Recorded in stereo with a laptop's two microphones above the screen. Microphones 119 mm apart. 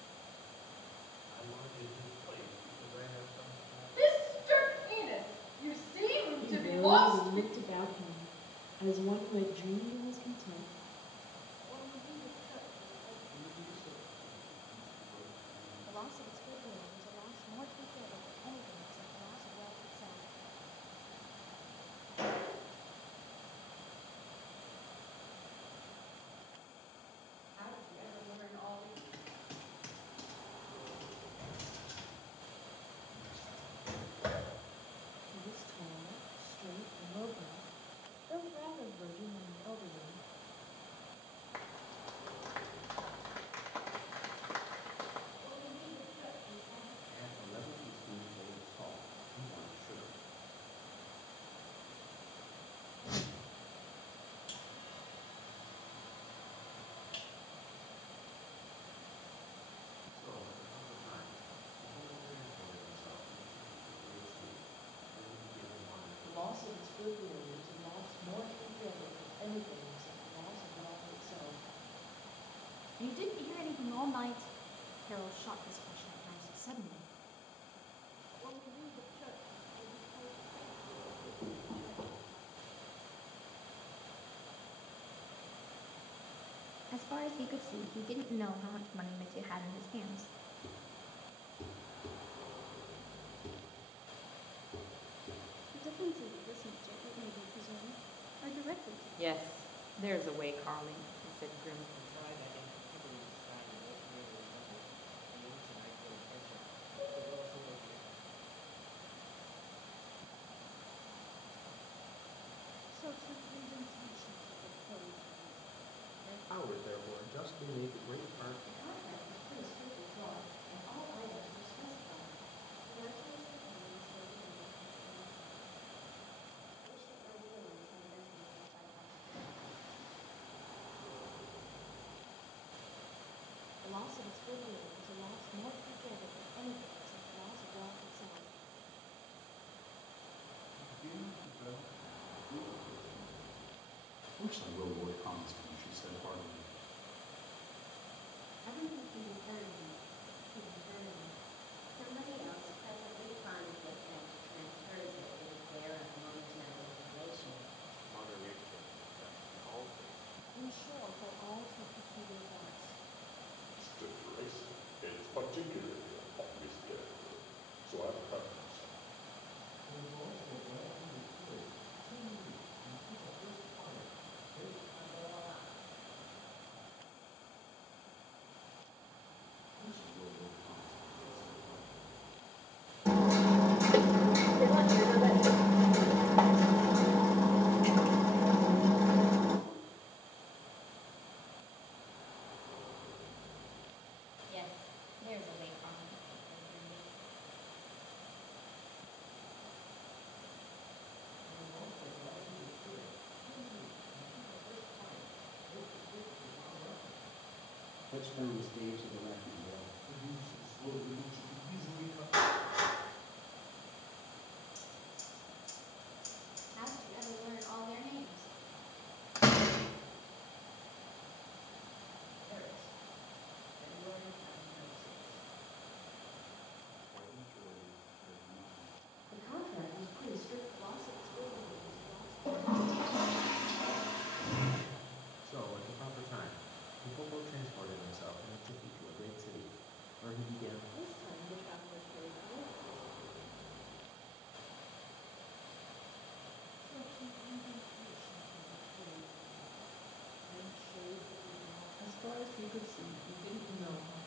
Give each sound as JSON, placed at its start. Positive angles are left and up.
{"t": 1.3, "sound": "a man speaking", "side_deg": -35, "distance_m": 3.0}
{"t": 4.0, "sound": "a shout", "side_deg": -45, "distance_m": 3.0}
{"t": 6.4, "sound": "a woman speaking", "side_deg": 60, "distance_m": 0.7}
{"t": 11.6, "sound": "a woman speaking", "side_deg": 30, "distance_m": 1.5}
{"t": 13.3, "sound": "a man speaking", "side_deg": 45, "distance_m": 2.5}
{"t": 15.9, "sound": "a woman speaking", "side_deg": 30, "distance_m": 0.5}
{"t": 22.2, "sound": "a gunshot", "side_deg": -60, "distance_m": 1.7}
{"t": 27.6, "sound": "a woman speaking", "side_deg": -35, "distance_m": 3.5}
{"t": 29.0, "sound": "typing on a keyboard", "side_deg": -15, "distance_m": 1.0}
{"t": 31.4, "sound": "a drawer", "side_deg": -20, "distance_m": 1.2}
{"t": 35.3, "sound": "a woman speaking", "side_deg": -20, "distance_m": 0.7}
{"t": 41.5, "sound": "a clap", "side_deg": -20, "distance_m": 0.7}
{"t": 45.3, "sound": "a woman speaking", "side_deg": -30, "distance_m": 1.6}
{"t": 47.1, "sound": "a man speaking", "side_deg": 30, "distance_m": 0.9}
{"t": 53.0, "sound": "a whoosh", "side_deg": 30, "distance_m": 0.5}
{"t": 54.5, "sound": "a buzzer", "side_deg": 45, "distance_m": 0.6}
{"t": 60.1, "sound": "a man speaking", "side_deg": 10, "distance_m": 3.0}
{"t": 66.2, "sound": "a woman speaking", "side_deg": 35, "distance_m": 1.6}
{"t": 73.0, "sound": "a woman speaking", "side_deg": 15, "distance_m": 0.6}
{"t": 78.3, "sound": "a woman speaking", "side_deg": 5, "distance_m": 1.2}
{"t": 81.4, "sound": "knocking", "side_deg": -55, "distance_m": 1.9}
{"t": 86.9, "sound": "a woman speaking", "side_deg": 0, "distance_m": 0.6}
{"t": 90.6, "sound": "a thud", "side_deg": -55, "distance_m": 1.7}
{"t": 95.7, "sound": "a woman speaking", "side_deg": -30, "distance_m": 0.5}
{"t": 99.2, "sound": "a woman speaking", "side_deg": -15, "distance_m": 0.5}
{"t": 101.9, "sound": "a man speaking", "side_deg": -65, "distance_m": 0.6}
{"t": 107.0, "sound": "a piano", "side_deg": 25, "distance_m": 1.3}
{"t": 112.9, "sound": "a man speaking", "side_deg": -30, "distance_m": 0.5}
{"t": 116.5, "sound": "a man speaking", "side_deg": 45, "distance_m": 0.6}
{"t": 118.7, "sound": "a woman speaking", "side_deg": 10, "distance_m": 2.5}
{"t": 122.9, "sound": "a woman speaking", "side_deg": -25, "distance_m": 2.5}
{"t": 129.1, "sound": "a splash", "side_deg": 0, "distance_m": 2.0}
{"t": 133.8, "sound": "a woman speaking", "side_deg": -70, "distance_m": 0.7}
{"t": 140.8, "sound": "a man speaking", "side_deg": 25, "distance_m": 1.0}
{"t": 144.4, "sound": "a man speaking", "side_deg": -45, "distance_m": 0.8}
{"t": 148.7, "sound": "a woman speaking", "side_deg": -45, "distance_m": 1.1}
{"t": 152.0, "sound": "a woman speaking", "side_deg": -15, "distance_m": 1.7}
{"t": 158.1, "sound": "a man speaking", "side_deg": 0, "distance_m": 2.0}
{"t": 160.6, "sound": "a woman speaking", "side_deg": 40, "distance_m": 0.6}
{"t": 163.8, "sound": "a man speaking", "side_deg": 25, "distance_m": 1.9}
{"t": 169.9, "sound": "a man speaking", "side_deg": -40, "distance_m": 1.7}
{"t": 174.9, "sound": "a man speaking", "side_deg": -35, "distance_m": 1.8}
{"t": 179.8, "sound": "a man speaking", "side_deg": -50, "distance_m": 2.5}
{"t": 183.1, "sound": "hammering", "side_deg": -25, "distance_m": 0.6}
{"t": 194.5, "sound": "a woman speaking", "side_deg": -60, "distance_m": 0.8}
{"t": 201.5, "sound": "a man speaking", "side_deg": -40, "distance_m": 2.0}
{"t": 208.1, "sound": "a man speaking", "side_deg": 45, "distance_m": 1.4}
{"t": 210.1, "sound": "a man speaking", "side_deg": -50, "distance_m": 2.5}
{"t": 212.3, "sound": "a clap", "side_deg": 40, "distance_m": 2.0}
{"t": 214.8, "sound": "scissors", "side_deg": 35, "distance_m": 2.0}
{"t": 216.8, "sound": "a woman speaking", "side_deg": -50, "distance_m": 1.6}
{"t": 219.3, "sound": "a door slam", "side_deg": 25, "distance_m": 0.5}
{"t": 222.5, "sound": "a man speaking", "side_deg": -15, "distance_m": 3.0}
{"t": 227.1, "sound": "a man speaking", "side_deg": 20, "distance_m": 0.9}
{"t": 229.3, "sound": "a woman speaking", "side_deg": 25, "distance_m": 1.2}
{"t": 230.7, "sound": "a woman speaking", "side_deg": -10, "distance_m": 1.7}
{"t": 232.4, "sound": "a toilet flushing", "side_deg": 45, "distance_m": 2.5}
{"t": 235.4, "sound": "a man speaking", "side_deg": 30, "distance_m": 0.7}
{"t": 240.9, "sound": "a woman speaking", "side_deg": 0, "distance_m": 2.0}
{"t": 246.8, "sound": "a man speaking", "side_deg": 55, "distance_m": 1.4}
{"t": 252.0, "sound": "a woman speaking", "side_deg": -30, "distance_m": 1.1}